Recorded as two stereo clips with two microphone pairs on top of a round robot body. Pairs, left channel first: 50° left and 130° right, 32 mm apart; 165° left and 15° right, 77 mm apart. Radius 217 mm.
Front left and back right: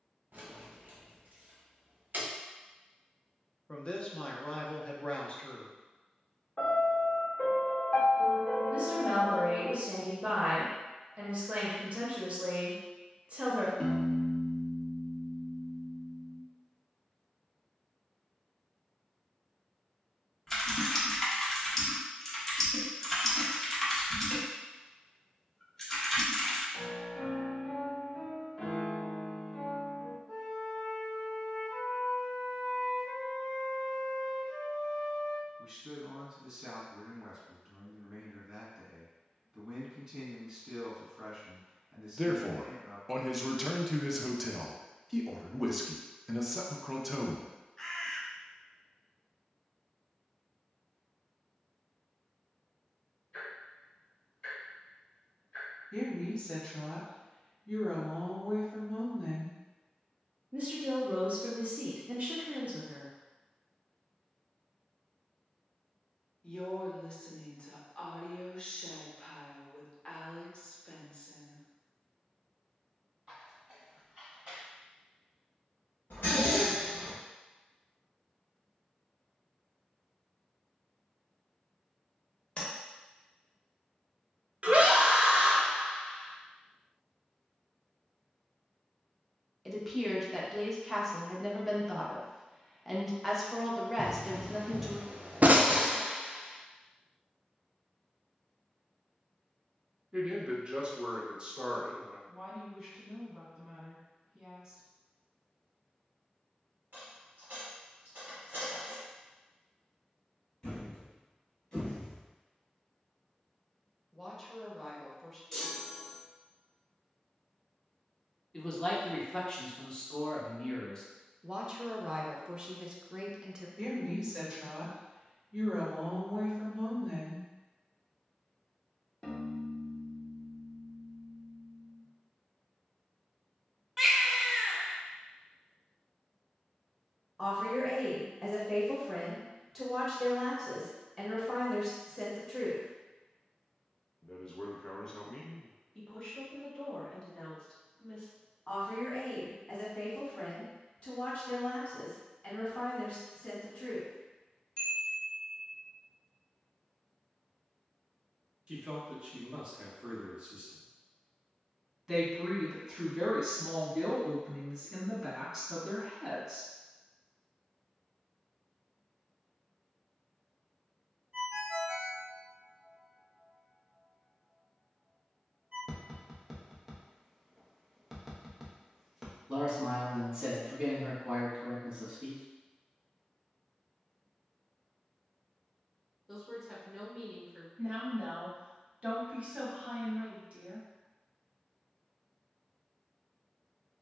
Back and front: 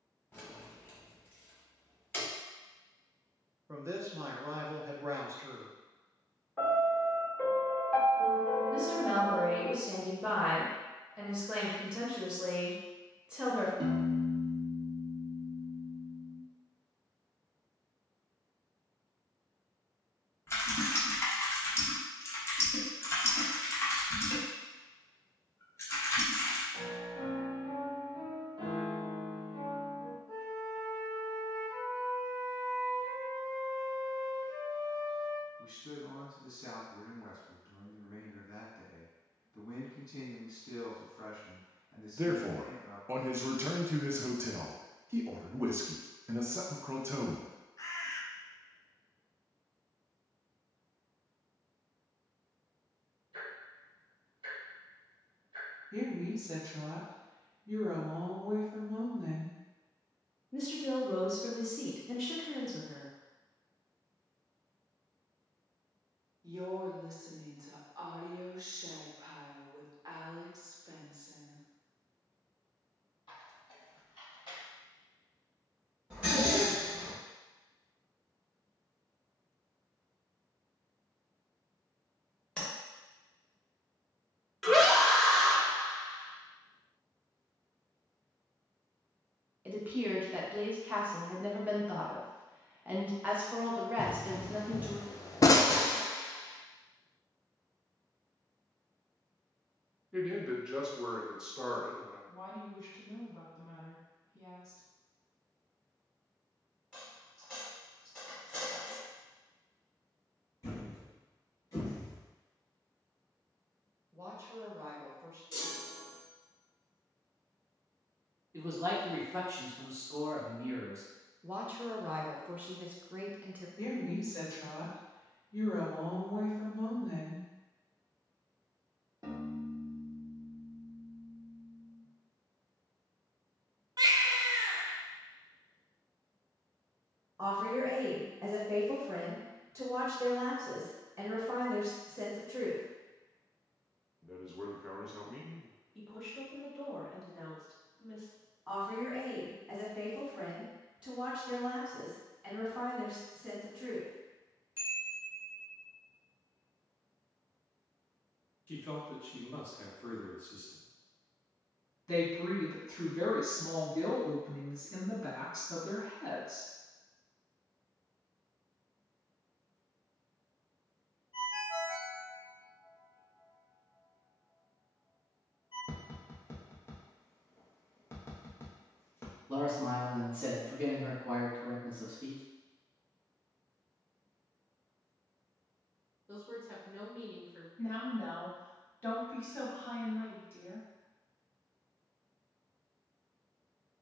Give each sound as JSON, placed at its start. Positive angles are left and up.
{"t": 0.3, "sound": "keys jangling", "azimuth_deg": -130, "distance_m": 1.1}
{"t": 3.7, "sound": "a man speaking", "azimuth_deg": 20, "distance_m": 0.8}
{"t": 6.6, "sound": "a piano", "azimuth_deg": 80, "distance_m": 1.3}
{"t": 8.7, "sound": "a woman speaking", "azimuth_deg": -90, "distance_m": 0.9}
{"t": 13.8, "sound": "a piano", "azimuth_deg": -10, "distance_m": 0.5}
{"t": 20.5, "sound": "typing on a keyboard", "azimuth_deg": 120, "distance_m": 0.9}
{"t": 26.7, "sound": "a piano", "azimuth_deg": -20, "distance_m": 0.6}
{"t": 30.3, "sound": "a flute", "azimuth_deg": -125, "distance_m": 0.7}
{"t": 35.6, "sound": "a man speaking", "azimuth_deg": 160, "distance_m": 1.8}
{"t": 42.2, "sound": "a man speaking", "azimuth_deg": -35, "distance_m": 0.7}
{"t": 47.8, "sound": "a bird", "azimuth_deg": 120, "distance_m": 0.6}
{"t": 53.3, "sound": "ticking", "azimuth_deg": -5, "distance_m": 0.9}
{"t": 55.9, "sound": "a woman speaking", "azimuth_deg": -5, "distance_m": 1.5}
{"t": 60.5, "sound": "a woman speaking", "azimuth_deg": -105, "distance_m": 0.8}
{"t": 66.4, "sound": "a woman speaking", "azimuth_deg": 5, "distance_m": 1.0}
{"t": 73.3, "sound": "a squeak", "azimuth_deg": 175, "distance_m": 1.0}
{"t": 76.1, "sound": "a zipper", "azimuth_deg": 60, "distance_m": 0.7}
{"t": 82.6, "sound": "tapping", "azimuth_deg": 90, "distance_m": 1.2}
{"t": 84.6, "sound": "a scream", "azimuth_deg": -105, "distance_m": 0.9}
{"t": 89.7, "sound": "a woman speaking", "azimuth_deg": -30, "distance_m": 0.9}
{"t": 94.0, "sound": "a pop", "azimuth_deg": -160, "distance_m": 0.6}
{"t": 100.1, "sound": "a man speaking", "azimuth_deg": -85, "distance_m": 0.9}
{"t": 102.3, "sound": "a woman speaking", "azimuth_deg": 160, "distance_m": 1.7}
{"t": 106.9, "sound": "a dropped coin", "azimuth_deg": -110, "distance_m": 0.8}
{"t": 110.6, "sound": "a thud", "azimuth_deg": 120, "distance_m": 1.0}
{"t": 114.1, "sound": "a woman speaking", "azimuth_deg": -30, "distance_m": 1.1}
{"t": 115.5, "sound": "a chime", "azimuth_deg": 125, "distance_m": 0.7}
{"t": 118.5, "sound": "a man speaking", "azimuth_deg": 5, "distance_m": 1.0}
{"t": 121.4, "sound": "a woman speaking", "azimuth_deg": -70, "distance_m": 0.8}
{"t": 123.8, "sound": "a woman speaking", "azimuth_deg": 160, "distance_m": 1.3}
{"t": 129.2, "sound": "a piano", "azimuth_deg": 5, "distance_m": 1.0}
{"t": 134.0, "sound": "a baby crying", "azimuth_deg": -40, "distance_m": 0.5}
{"t": 137.4, "sound": "a woman speaking", "azimuth_deg": -30, "distance_m": 1.1}
{"t": 144.2, "sound": "a man speaking", "azimuth_deg": 60, "distance_m": 0.7}
{"t": 145.9, "sound": "a woman speaking", "azimuth_deg": 70, "distance_m": 1.2}
{"t": 148.7, "sound": "a woman speaking", "azimuth_deg": 60, "distance_m": 1.6}
{"t": 154.8, "sound": "a chime", "azimuth_deg": 25, "distance_m": 1.2}
{"t": 158.7, "sound": "a man speaking", "azimuth_deg": -155, "distance_m": 1.0}
{"t": 162.1, "sound": "a woman speaking", "azimuth_deg": 155, "distance_m": 1.7}
{"t": 171.3, "sound": "a ringtone", "azimuth_deg": 165, "distance_m": 1.0}
{"t": 175.9, "sound": "tapping", "azimuth_deg": 145, "distance_m": 0.8}
{"t": 179.5, "sound": "a man speaking", "azimuth_deg": -70, "distance_m": 1.5}
{"t": 186.3, "sound": "a woman speaking", "azimuth_deg": -30, "distance_m": 1.2}
{"t": 187.8, "sound": "a woman speaking", "azimuth_deg": -145, "distance_m": 1.3}